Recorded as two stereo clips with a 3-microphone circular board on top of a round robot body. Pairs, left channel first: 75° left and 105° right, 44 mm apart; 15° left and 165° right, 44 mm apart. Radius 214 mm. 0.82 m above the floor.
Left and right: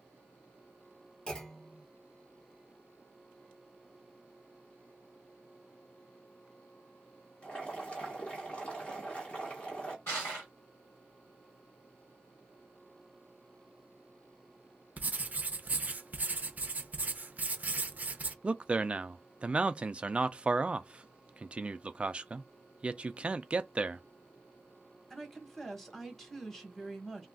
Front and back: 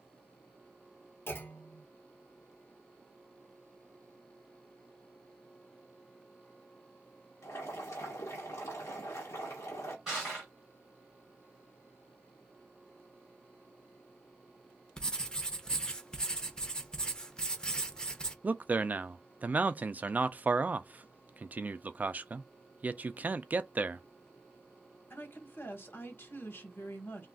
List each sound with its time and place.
1.3 s a clunk: 5° left, 1.3 m
7.4 s boiling: 10° left, 1.0 m
10.1 s crushing: 110° left, 0.6 m
15.0 s writing: 55° right, 0.8 m
18.4 s a man speaking: 150° right, 0.6 m
25.1 s a woman speaking: 5° right, 1.5 m